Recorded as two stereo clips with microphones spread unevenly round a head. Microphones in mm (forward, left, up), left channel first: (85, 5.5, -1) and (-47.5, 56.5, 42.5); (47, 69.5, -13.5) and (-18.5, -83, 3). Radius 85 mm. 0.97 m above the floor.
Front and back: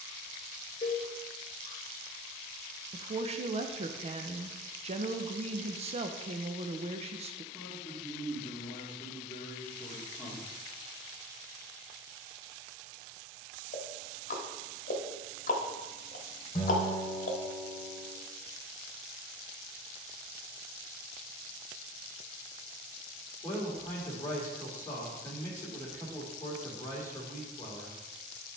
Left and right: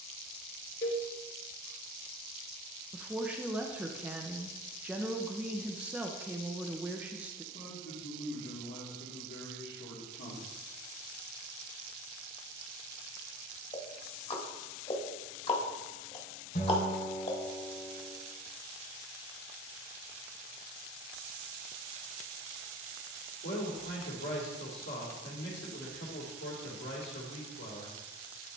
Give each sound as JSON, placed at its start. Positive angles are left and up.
{"t": 0.8, "sound": "a cowbell", "azimuth_deg": 35, "distance_m": 2.0}
{"t": 2.9, "sound": "a woman speaking", "azimuth_deg": 160, "distance_m": 0.6}
{"t": 7.5, "sound": "a man speaking", "azimuth_deg": 70, "distance_m": 2.0}
{"t": 13.7, "sound": "ticking", "azimuth_deg": 10, "distance_m": 1.4}
{"t": 16.6, "sound": "a guitar", "azimuth_deg": 30, "distance_m": 2.5}
{"t": 23.4, "sound": "a man speaking", "azimuth_deg": 50, "distance_m": 2.5}